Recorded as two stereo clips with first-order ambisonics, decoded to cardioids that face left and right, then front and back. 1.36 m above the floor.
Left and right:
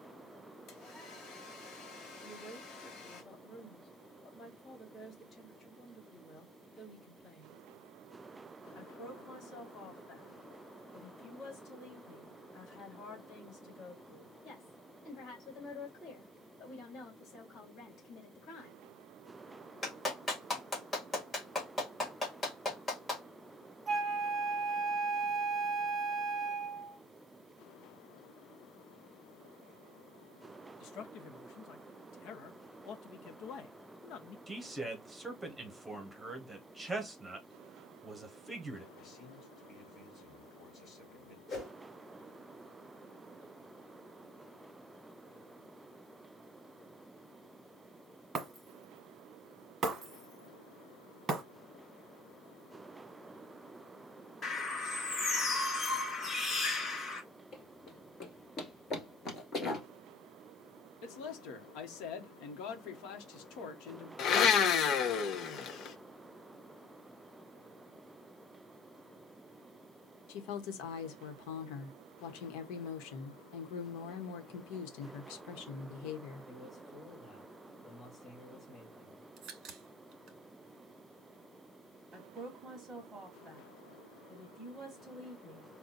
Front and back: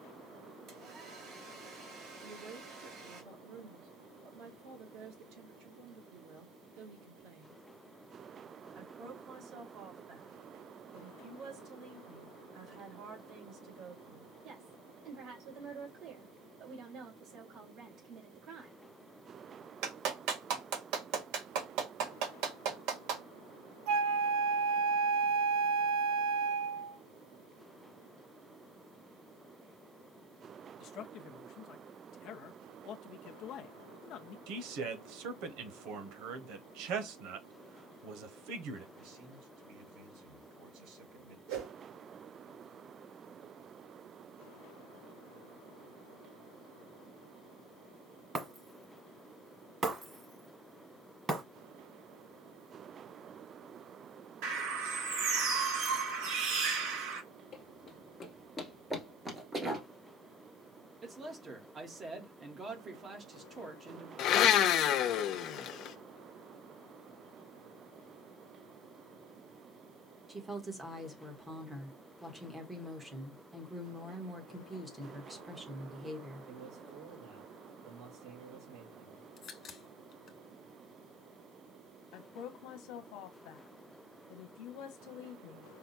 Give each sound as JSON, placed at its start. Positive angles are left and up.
{"t": 0.7, "sound": "a hair dryer", "azimuth_deg": 135, "distance_m": 2.5}
{"t": 2.2, "sound": "a woman speaking", "azimuth_deg": 170, "distance_m": 3.5}
{"t": 8.8, "sound": "a woman speaking", "azimuth_deg": 135, "distance_m": 2.5}
{"t": 14.4, "sound": "a woman speaking", "azimuth_deg": 145, "distance_m": 3.0}
{"t": 19.8, "sound": "a clap", "azimuth_deg": 165, "distance_m": 1.8}
{"t": 23.9, "sound": "a flute", "azimuth_deg": -165, "distance_m": 0.7}
{"t": 30.8, "sound": "a man speaking", "azimuth_deg": 50, "distance_m": 0.7}
{"t": 34.5, "sound": "a man speaking", "azimuth_deg": -170, "distance_m": 1.0}
{"t": 39.0, "sound": "a man speaking", "azimuth_deg": 145, "distance_m": 3.5}
{"t": 41.5, "sound": "a whoosh", "azimuth_deg": 170, "distance_m": 3.0}
{"t": 48.4, "sound": "breaking glass", "azimuth_deg": -135, "distance_m": 1.3}
{"t": 54.4, "sound": "a bird", "azimuth_deg": 160, "distance_m": 3.5}
{"t": 57.5, "sound": "running footsteps", "azimuth_deg": 40, "distance_m": 1.7}
{"t": 61.0, "sound": "a man speaking", "azimuth_deg": 110, "distance_m": 1.2}
{"t": 64.2, "sound": "a blender", "azimuth_deg": 40, "distance_m": 0.6}
{"t": 70.3, "sound": "a woman speaking", "azimuth_deg": 100, "distance_m": 1.2}
{"t": 76.5, "sound": "a man speaking", "azimuth_deg": 170, "distance_m": 3.0}
{"t": 79.4, "sound": "a crack", "azimuth_deg": -55, "distance_m": 1.2}
{"t": 82.1, "sound": "a woman speaking", "azimuth_deg": -5, "distance_m": 1.1}